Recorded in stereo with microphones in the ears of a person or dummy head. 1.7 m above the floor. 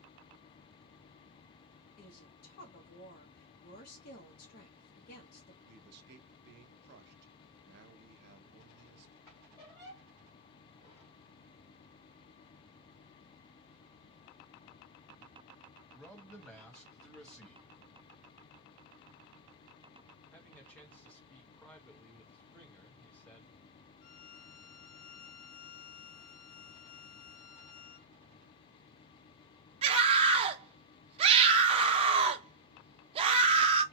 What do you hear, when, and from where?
2.0 s a woman speaking: 45° left (ahead or behind), 0.8 m
5.6 s a man speaking: 60° right (ahead or behind), 0.7 m
9.3 s a squeak: 10° left (ahead or behind), 1.7 m
15.9 s a man speaking: 5° left (ahead or behind), 1.1 m
20.3 s a man speaking: 10° left (ahead or behind), 1.0 m
24.0 s a violin: 55° left (ahead or behind), 0.5 m
29.8 s a scream: 35° right (ahead or behind), 0.6 m